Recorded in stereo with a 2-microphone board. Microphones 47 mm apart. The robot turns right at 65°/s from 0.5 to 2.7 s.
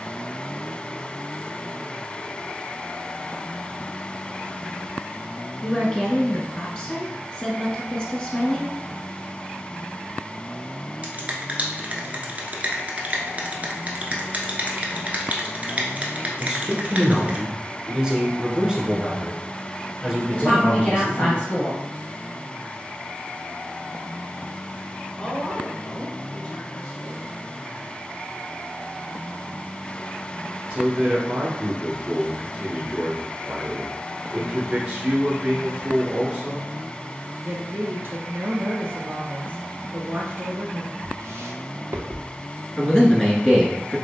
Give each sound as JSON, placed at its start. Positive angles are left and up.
{"t": 5.6, "sound": "a woman speaking", "side_deg": 15, "distance_m": 1.1}
{"t": 11.0, "sound": "a finger snap", "side_deg": -30, "distance_m": 1.0}
{"t": 16.4, "sound": "a man speaking", "side_deg": -15, "distance_m": 1.1}
{"t": 20.3, "sound": "a woman speaking", "side_deg": 30, "distance_m": 2.0}
{"t": 25.2, "sound": "a woman speaking", "side_deg": 20, "distance_m": 1.5}
{"t": 30.7, "sound": "a man speaking", "side_deg": -25, "distance_m": 1.1}
{"t": 37.4, "sound": "a woman speaking", "side_deg": -45, "distance_m": 1.5}
{"t": 41.0, "sound": "footsteps", "side_deg": -90, "distance_m": 1.3}
{"t": 42.8, "sound": "a man speaking", "side_deg": 15, "distance_m": 1.1}